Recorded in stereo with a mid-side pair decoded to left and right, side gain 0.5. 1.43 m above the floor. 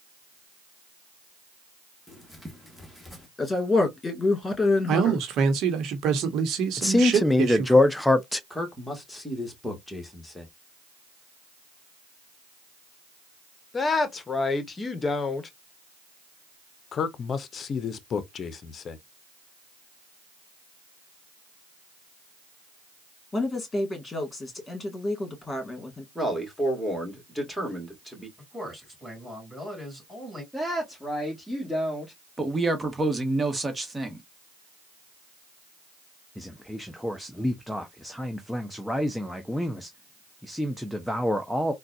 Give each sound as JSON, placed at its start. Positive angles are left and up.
{"t": 2.1, "sound": "writing", "azimuth_deg": 5, "distance_m": 1.4}
{"t": 3.4, "sound": "a man speaking", "azimuth_deg": 30, "distance_m": 2.0}
{"t": 4.9, "sound": "a man speaking", "azimuth_deg": -70, "distance_m": 1.0}
{"t": 6.8, "sound": "a man speaking", "azimuth_deg": 10, "distance_m": 0.6}
{"t": 8.5, "sound": "a man speaking", "azimuth_deg": 10, "distance_m": 1.5}
{"t": 13.7, "sound": "a woman speaking", "azimuth_deg": 30, "distance_m": 1.0}
{"t": 16.9, "sound": "a man speaking", "azimuth_deg": 50, "distance_m": 0.7}
{"t": 23.3, "sound": "a woman speaking", "azimuth_deg": 25, "distance_m": 2.0}
{"t": 26.1, "sound": "a man speaking", "azimuth_deg": 5, "distance_m": 2.0}
{"t": 28.4, "sound": "a man speaking", "azimuth_deg": -10, "distance_m": 3.0}
{"t": 30.5, "sound": "a woman speaking", "azimuth_deg": -5, "distance_m": 1.7}
{"t": 32.4, "sound": "a man speaking", "azimuth_deg": -15, "distance_m": 1.3}
{"t": 36.4, "sound": "a man speaking", "azimuth_deg": 5, "distance_m": 0.6}